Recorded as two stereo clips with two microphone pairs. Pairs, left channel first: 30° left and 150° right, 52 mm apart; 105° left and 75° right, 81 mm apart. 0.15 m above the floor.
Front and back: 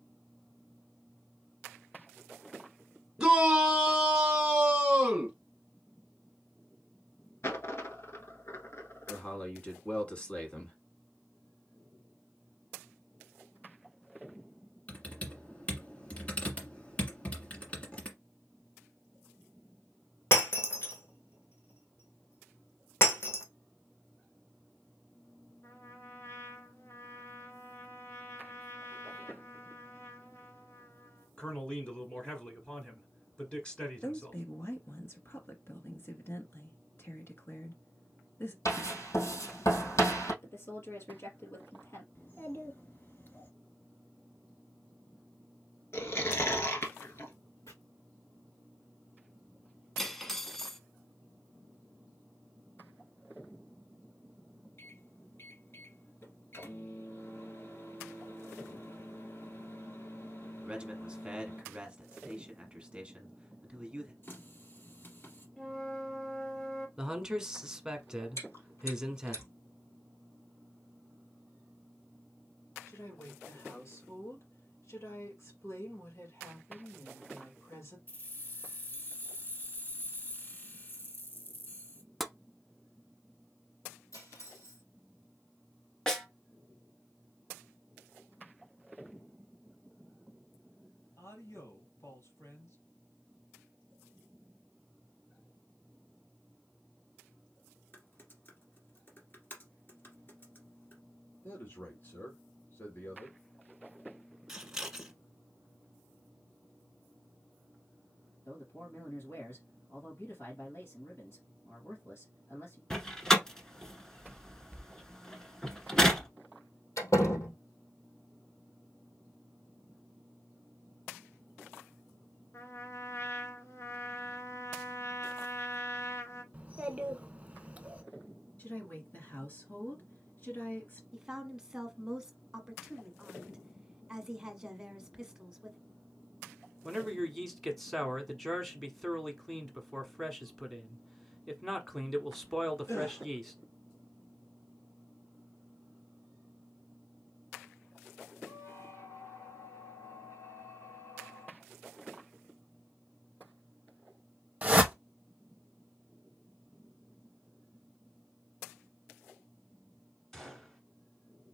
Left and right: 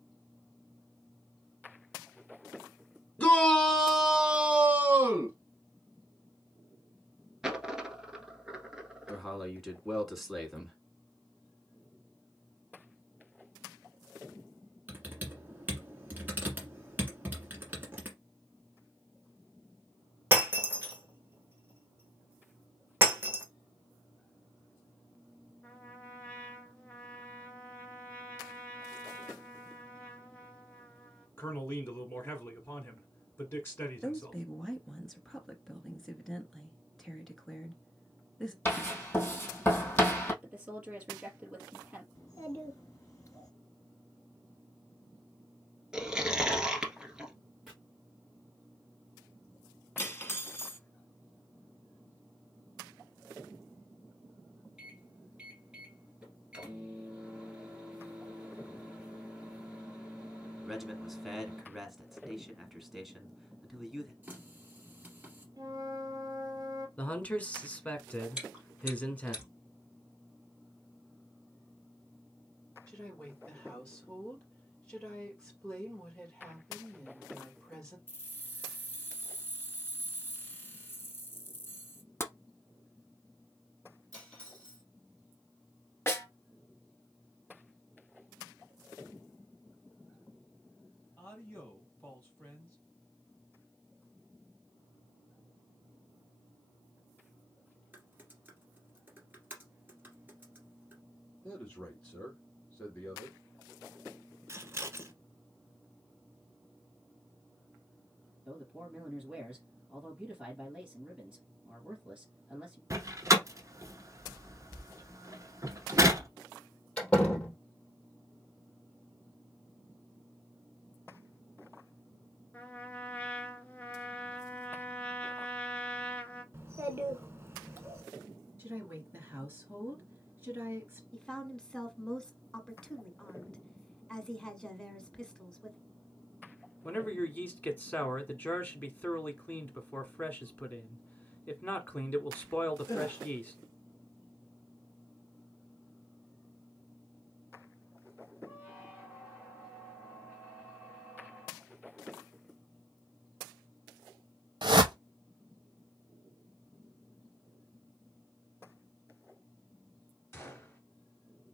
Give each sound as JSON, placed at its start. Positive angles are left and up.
{"t": 3.2, "sound": "a shout", "azimuth_deg": 145, "distance_m": 1.1}
{"t": 7.4, "sound": "a dropped coin", "azimuth_deg": 5, "distance_m": 1.0}
{"t": 9.1, "sound": "a man speaking", "azimuth_deg": 10, "distance_m": 1.5}
{"t": 14.9, "sound": "typing on a keyboard", "azimuth_deg": -25, "distance_m": 1.7}
{"t": 20.3, "sound": "breaking glass", "azimuth_deg": -15, "distance_m": 1.9}
{"t": 25.6, "sound": "a trumpet", "azimuth_deg": 30, "distance_m": 1.5}
{"t": 31.4, "sound": "a man speaking", "azimuth_deg": 75, "distance_m": 1.5}
{"t": 34.0, "sound": "a woman speaking", "azimuth_deg": 15, "distance_m": 1.5}
{"t": 38.6, "sound": "writing", "azimuth_deg": 40, "distance_m": 2.5}
{"t": 40.4, "sound": "a woman speaking", "azimuth_deg": 0, "distance_m": 3.5}
{"t": 42.1, "sound": "a child speaking", "azimuth_deg": 65, "distance_m": 1.6}
{"t": 45.9, "sound": "chewing", "azimuth_deg": 0, "distance_m": 1.3}
{"t": 47.7, "sound": "chopping", "azimuth_deg": 15, "distance_m": 2.5}
{"t": 50.0, "sound": "cutlery clinking", "azimuth_deg": 110, "distance_m": 0.7}
{"t": 54.8, "sound": "a microwave", "azimuth_deg": 0, "distance_m": 1.9}
{"t": 60.6, "sound": "a man speaking", "azimuth_deg": -155, "distance_m": 1.2}
{"t": 64.2, "sound": "a running tap", "azimuth_deg": -15, "distance_m": 1.8}
{"t": 65.6, "sound": "a flute", "azimuth_deg": -50, "distance_m": 1.5}
{"t": 67.0, "sound": "a man speaking", "azimuth_deg": 150, "distance_m": 1.1}
{"t": 68.4, "sound": "chewing", "azimuth_deg": 0, "distance_m": 2.5}
{"t": 72.9, "sound": "a woman speaking", "azimuth_deg": 30, "distance_m": 3.0}
{"t": 78.1, "sound": "keys jangling", "azimuth_deg": 55, "distance_m": 0.9}
{"t": 82.2, "sound": "tapping", "azimuth_deg": 120, "distance_m": 0.6}
{"t": 84.1, "sound": "cutlery clinking", "azimuth_deg": 25, "distance_m": 3.0}
{"t": 86.1, "sound": "a snare drum", "azimuth_deg": 95, "distance_m": 1.6}
{"t": 91.2, "sound": "a man speaking", "azimuth_deg": 35, "distance_m": 3.0}
{"t": 97.9, "sound": "typing on a keyboard", "azimuth_deg": -15, "distance_m": 1.8}
{"t": 101.4, "sound": "a man speaking", "azimuth_deg": 35, "distance_m": 1.9}
{"t": 104.5, "sound": "scissors", "azimuth_deg": -80, "distance_m": 1.2}
{"t": 108.5, "sound": "a man speaking", "azimuth_deg": 0, "distance_m": 3.0}
{"t": 112.9, "sound": "a door slam", "azimuth_deg": -50, "distance_m": 1.1}
{"t": 117.0, "sound": "a door slam", "azimuth_deg": 25, "distance_m": 3.0}
{"t": 122.5, "sound": "a trumpet", "azimuth_deg": 35, "distance_m": 0.6}
{"t": 126.5, "sound": "a child speaking", "azimuth_deg": -110, "distance_m": 0.8}
{"t": 128.6, "sound": "a woman speaking", "azimuth_deg": -15, "distance_m": 2.5}
{"t": 131.1, "sound": "a woman speaking", "azimuth_deg": 160, "distance_m": 1.1}
{"t": 136.8, "sound": "a man speaking", "azimuth_deg": 115, "distance_m": 1.1}
{"t": 142.9, "sound": "a gasp", "azimuth_deg": 50, "distance_m": 2.0}
{"t": 148.5, "sound": "a squeak", "azimuth_deg": 10, "distance_m": 2.5}
{"t": 154.6, "sound": "a whoosh", "azimuth_deg": -90, "distance_m": 1.0}
{"t": 160.3, "sound": "a gunshot", "azimuth_deg": 95, "distance_m": 1.5}